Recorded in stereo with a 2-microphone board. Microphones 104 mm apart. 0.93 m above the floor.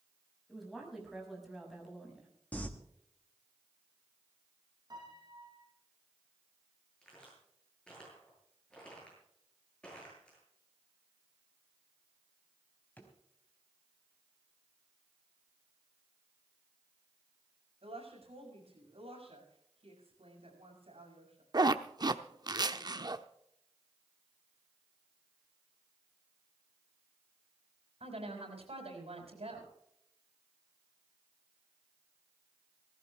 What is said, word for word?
It was widely prevalent throughout Babylonia. Elisha told me to. Elisha, he explained at once to Alyosha. I don't know how much farther you want it to go.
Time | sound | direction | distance
0.5 | a woman speaking | centre (ahead or behind) | 5.5 m
2.5 | crumpling | 15° left (ahead or behind) | 1.5 m
4.9 | a piano | 40° right (ahead or behind) | 7.5 m
7.0 | a crack | 10° left (ahead or behind) | 9.5 m
13.0 | a drawer | 15° left (ahead or behind) | 3.5 m
17.8 | a woman speaking | 70° right (ahead or behind) | 7 m
21.5 | a zipper | 40° right (ahead or behind) | 0.8 m
28.0 | a woman speaking | 70° right (ahead or behind) | 5 m